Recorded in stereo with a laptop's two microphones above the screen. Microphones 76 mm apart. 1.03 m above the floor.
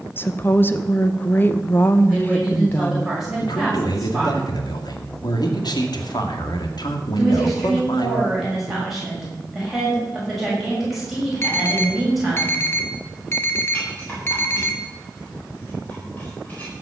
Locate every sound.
0.2 s a woman speaking: 30° left (ahead or behind), 0.8 m
2.1 s a woman speaking: 5° right (ahead or behind), 5.5 m
3.4 s a man speaking: 65° left (ahead or behind), 2.5 m
7.2 s a woman speaking: 5° right (ahead or behind), 6 m
11.4 s an alarm: 30° left (ahead or behind), 1.2 m
13.7 s a rattle: 20° left (ahead or behind), 7.5 m